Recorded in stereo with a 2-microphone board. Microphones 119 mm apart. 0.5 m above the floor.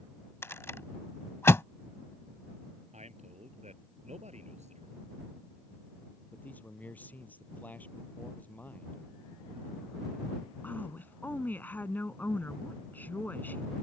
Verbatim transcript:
I am told that nobody knows the truth. But these were mere scenes that flashed before his mind. Oh, if only it had no owner, what joy she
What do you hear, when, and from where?
0.4 s a rattle: 20° left (ahead or behind)
2.9 s a man speaking: 75° right (ahead or behind)
6.3 s a man speaking: 15° left (ahead or behind)
10.6 s a woman speaking: 15° left (ahead or behind)